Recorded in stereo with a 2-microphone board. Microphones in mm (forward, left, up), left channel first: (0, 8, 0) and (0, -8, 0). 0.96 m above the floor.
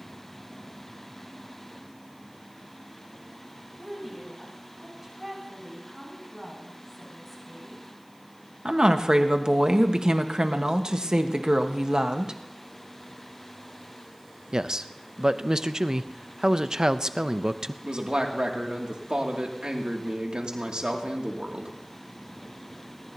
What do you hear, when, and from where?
3.8 s a woman speaking: 10° right (ahead or behind), 7.5 m; by 7.8 s 5° left (ahead or behind), 7 m
8.7 s a woman speaking: 55° right (ahead or behind), 1.2 m
14.5 s a man speaking: 45° right (ahead or behind), 0.5 m
17.8 s a man speaking: 70° right (ahead or behind), 2.5 m